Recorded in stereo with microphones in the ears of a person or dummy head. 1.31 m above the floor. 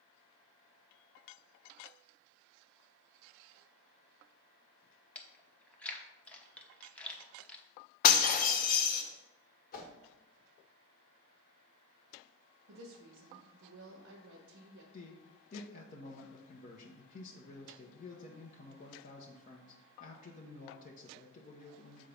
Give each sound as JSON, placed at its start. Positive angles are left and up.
{"t": 5.2, "sound": "chewing", "side_deg": 10, "distance_m": 0.9}
{"t": 8.0, "sound": "breaking glass", "side_deg": 55, "distance_m": 0.9}
{"t": 9.7, "sound": "a whoosh", "side_deg": 55, "distance_m": 1.6}
{"t": 12.7, "sound": "a woman speaking", "side_deg": -80, "distance_m": 1.4}
{"t": 14.9, "sound": "a man speaking", "side_deg": 45, "distance_m": 1.0}